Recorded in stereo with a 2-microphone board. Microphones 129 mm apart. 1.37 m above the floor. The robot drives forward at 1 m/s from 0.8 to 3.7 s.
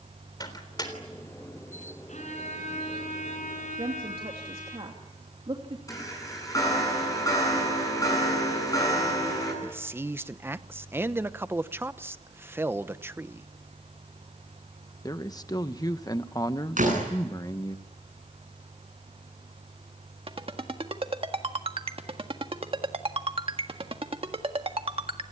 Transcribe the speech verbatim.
Remsen touched his cap, looked between... He seized an axe, and in a couple of chops, felled a tree. There is still youth and honor and humor in you.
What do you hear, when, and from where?
0.4 s a microwave: 30° left (ahead or behind), 3.5 m; by 0.9 s 35° left (ahead or behind), 3.5 m
2.1 s a violin: 65° left (ahead or behind), 5.5 m; by 4.8 s 75° left (ahead or behind), 5 m
3.8 s a woman speaking: 45° right (ahead or behind), 3 m
5.9 s a chime: 25° left (ahead or behind), 9 m
9.6 s a man speaking: 20° right (ahead or behind), 0.9 m
15.0 s a man speaking: 30° left (ahead or behind), 1.1 m
16.8 s a door slam: 85° right, 9.5 m
20.3 s a ringtone: 45° right (ahead or behind), 1.6 m